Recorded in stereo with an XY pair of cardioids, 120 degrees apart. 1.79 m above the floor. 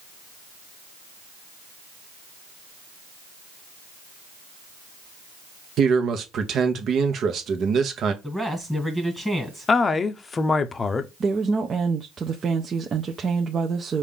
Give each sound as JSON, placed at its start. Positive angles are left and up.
{"t": 5.8, "sound": "a man speaking", "azimuth_deg": -55, "distance_m": 1.0}
{"t": 8.2, "sound": "a man speaking", "azimuth_deg": 0, "distance_m": 1.7}
{"t": 9.7, "sound": "a man speaking", "azimuth_deg": 30, "distance_m": 0.6}
{"t": 11.2, "sound": "a woman speaking", "azimuth_deg": -35, "distance_m": 0.6}